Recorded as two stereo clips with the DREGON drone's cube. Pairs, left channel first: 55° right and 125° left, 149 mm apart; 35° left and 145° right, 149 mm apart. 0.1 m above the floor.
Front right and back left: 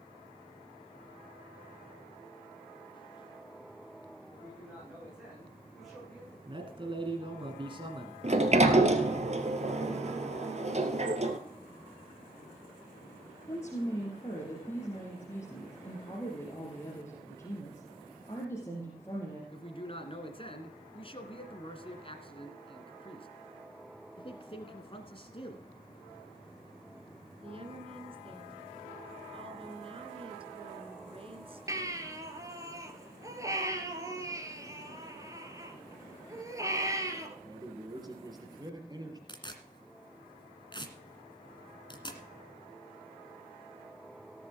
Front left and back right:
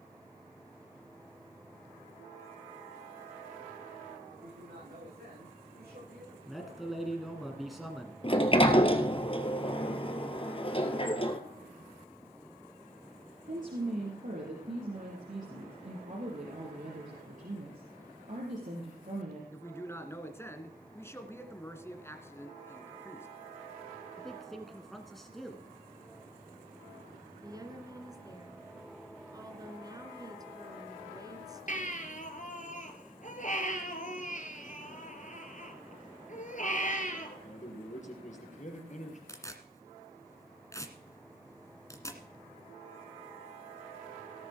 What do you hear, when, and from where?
4.3 s a man speaking: 155° right, 10 m; by 6.3 s 140° right, 9.5 m
6.5 s a man speaking: 125° left, 1.6 m
8.2 s a sliding door: 85° left, 1.5 m
13.5 s a woman speaking: 125° right, 3 m
19.5 s a man speaking: 30° right, 1.9 m
24.2 s a man speaking: 55° right, 1.2 m
27.4 s a woman speaking: 160° left, 2.5 m
31.7 s a baby crying: 60° left, 2.5 m
37.4 s a man speaking: 65° left, 3.5 m
39.3 s tearing paper: 20° right, 2.0 m